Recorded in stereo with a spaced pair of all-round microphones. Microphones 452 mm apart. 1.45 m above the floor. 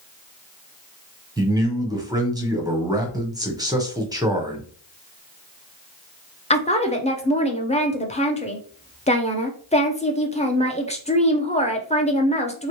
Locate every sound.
1.4 s a man speaking: 10° right (ahead or behind), 0.9 m
6.5 s a woman speaking: 15° left (ahead or behind), 0.7 m